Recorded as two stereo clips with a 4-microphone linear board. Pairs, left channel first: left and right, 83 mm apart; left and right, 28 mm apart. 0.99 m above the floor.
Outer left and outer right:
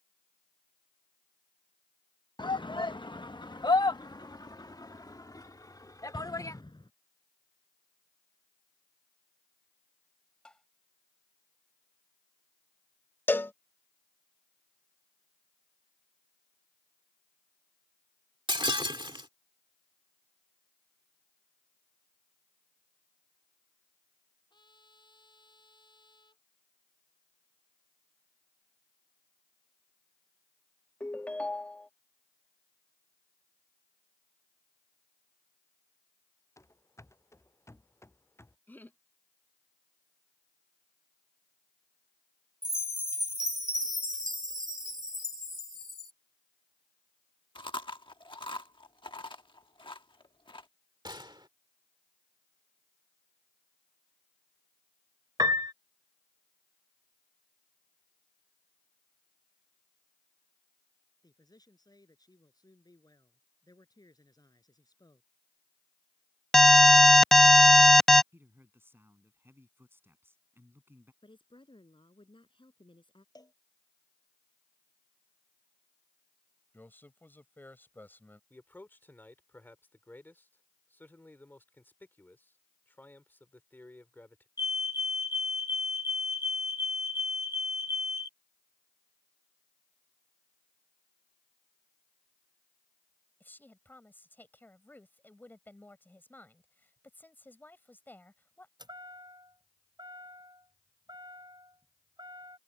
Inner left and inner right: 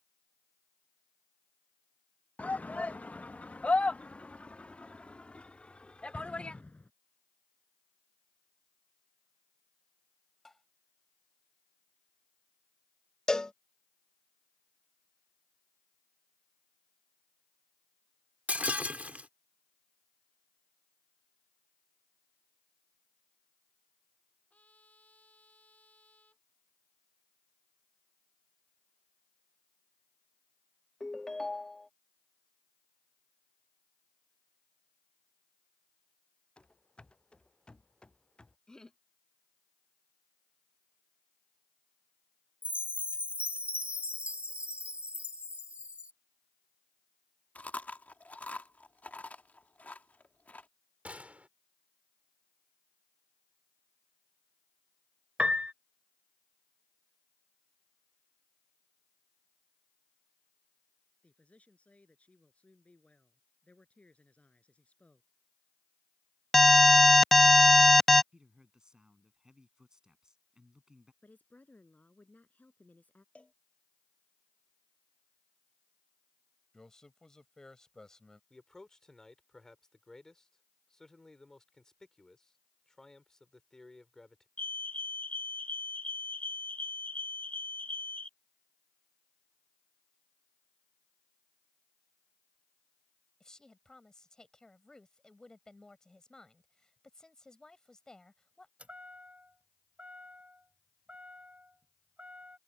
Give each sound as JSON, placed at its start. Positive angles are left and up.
{"t": 2.4, "sound": "a shout", "side_deg": 60}
{"t": 6.1, "sound": "an explosion", "side_deg": 60}
{"t": 10.4, "sound": "tapping", "side_deg": 10}
{"t": 13.3, "sound": "a cowbell", "side_deg": 25}
{"t": 18.5, "sound": "breaking glass", "side_deg": -65}
{"t": 24.5, "sound": "a trumpet", "side_deg": 65}
{"t": 31.0, "sound": "a ringtone", "side_deg": 15}
{"t": 36.6, "sound": "running footsteps", "side_deg": 35}
{"t": 38.7, "sound": "laughter", "side_deg": 20}
{"t": 42.6, "sound": "a chime", "side_deg": -55}
{"t": 47.5, "sound": "chewing", "side_deg": 75}
{"t": 51.0, "sound": "a gunshot", "side_deg": -60}
{"t": 55.4, "sound": "a piano", "side_deg": -50}
{"t": 61.2, "sound": "a man speaking", "side_deg": 50}
{"t": 66.5, "sound": "an alarm", "side_deg": 5}
{"t": 68.3, "sound": "a man speaking", "side_deg": -25}
{"t": 71.2, "sound": "a woman speaking", "side_deg": 75}
{"t": 73.3, "sound": "a cowbell", "side_deg": 50}
{"t": 76.7, "sound": "a man speaking", "side_deg": 20}
{"t": 78.5, "sound": "a man speaking", "side_deg": 25}
{"t": 84.6, "sound": "a fire alarm", "side_deg": 55}
{"t": 93.4, "sound": "a woman speaking", "side_deg": 25}
{"t": 98.8, "sound": "a chime", "side_deg": -60}